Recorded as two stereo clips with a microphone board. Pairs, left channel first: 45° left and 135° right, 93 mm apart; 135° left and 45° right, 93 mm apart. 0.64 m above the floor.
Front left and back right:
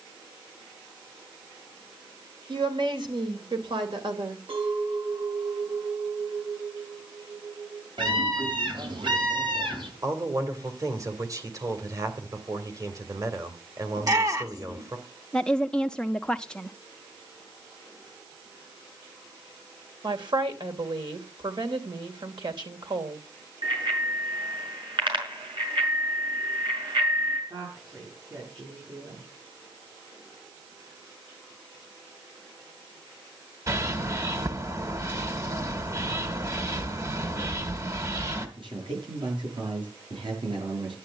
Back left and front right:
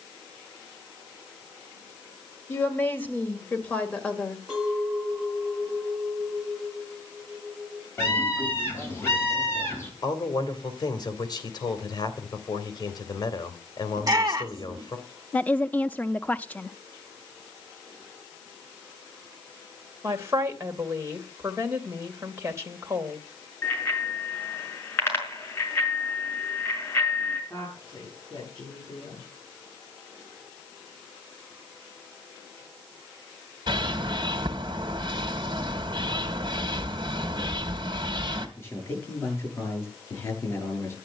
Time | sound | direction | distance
2.5 | a woman speaking | 160° right | 3.5 m
4.5 | a clink | 125° right | 6 m
8.0 | a scream | 165° right | 6 m
10.0 | a man speaking | 175° left | 2.5 m
14.0 | a shout | 90° right | 2.5 m
15.3 | a woman speaking | 105° left | 0.5 m
20.0 | a woman speaking | 105° right | 3 m
23.6 | a bicycle bell | 160° right | 5.5 m
27.5 | a woman speaking | 170° right | 8 m
33.7 | a bird | 80° right | 2.5 m
38.6 | a man speaking | 160° right | 9 m